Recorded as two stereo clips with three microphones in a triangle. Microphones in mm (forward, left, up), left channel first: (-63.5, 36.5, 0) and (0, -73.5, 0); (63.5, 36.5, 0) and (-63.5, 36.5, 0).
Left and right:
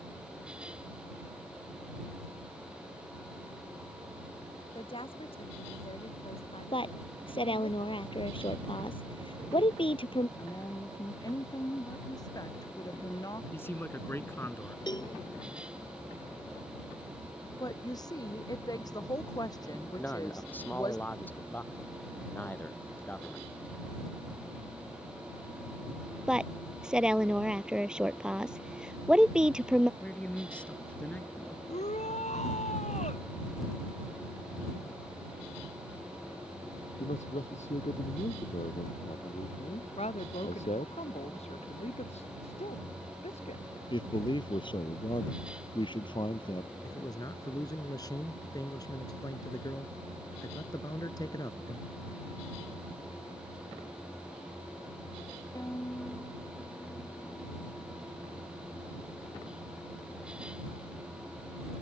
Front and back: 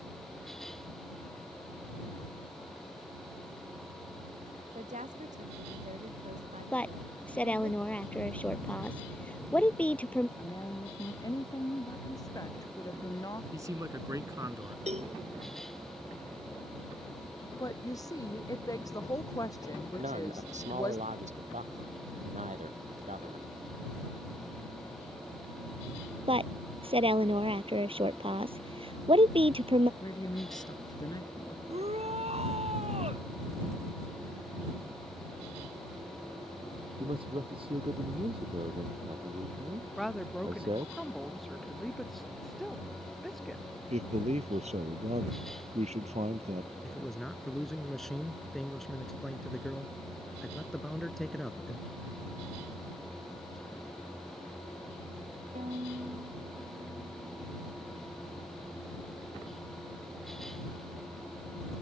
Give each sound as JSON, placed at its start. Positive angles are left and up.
{"t": 4.8, "sound": "a woman speaking", "azimuth_deg": 165}
{"t": 6.7, "sound": "a woman speaking", "azimuth_deg": 80}
{"t": 10.4, "sound": "a woman speaking", "azimuth_deg": 60}
{"t": 13.5, "sound": "a man speaking", "azimuth_deg": 170}
{"t": 14.9, "sound": "a cowbell", "azimuth_deg": 170}
{"t": 17.6, "sound": "a woman speaking", "azimuth_deg": 60}
{"t": 20.0, "sound": "a man speaking", "azimuth_deg": -165}
{"t": 26.3, "sound": "a woman speaking", "azimuth_deg": -145}
{"t": 30.0, "sound": "a man speaking", "azimuth_deg": 45}
{"t": 31.7, "sound": "a shout", "azimuth_deg": 145}
{"t": 37.0, "sound": "a man speaking", "azimuth_deg": 140}
{"t": 40.0, "sound": "a woman speaking", "azimuth_deg": 90}
{"t": 43.9, "sound": "a man speaking", "azimuth_deg": 165}
{"t": 46.8, "sound": "a man speaking", "azimuth_deg": 85}
{"t": 55.5, "sound": "a violin", "azimuth_deg": 180}